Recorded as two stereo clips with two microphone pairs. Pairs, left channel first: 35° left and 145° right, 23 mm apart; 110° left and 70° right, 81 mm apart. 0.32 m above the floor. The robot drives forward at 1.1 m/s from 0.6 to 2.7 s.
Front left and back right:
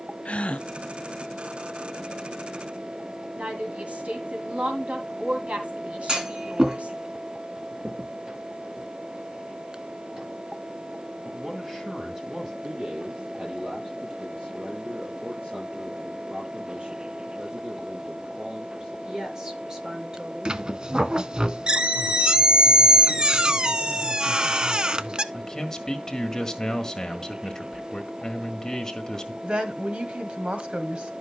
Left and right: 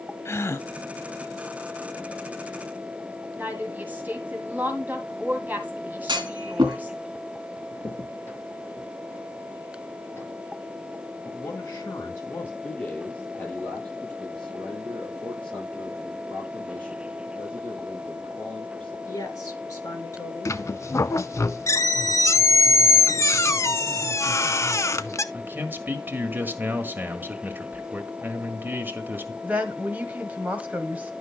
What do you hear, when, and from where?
0.2 s a gasp: 55° left, 0.8 m; by 0.7 s 65° left, 0.7 m
3.4 s a woman speaking: 135° right, 2 m
6.1 s a clunk: 90° right, 2 m
7.7 s a crack: 170° left, 3 m
11.2 s a man speaking: 160° left, 1.7 m
12.6 s a man speaking: 175° right, 7.5 m
19.1 s a woman speaking: 160° left, 4.5 m
20.4 s a squeak: 160° left, 0.5 m
25.3 s a man speaking: 20° right, 1.6 m
29.4 s a woman speaking: 135° right, 1.9 m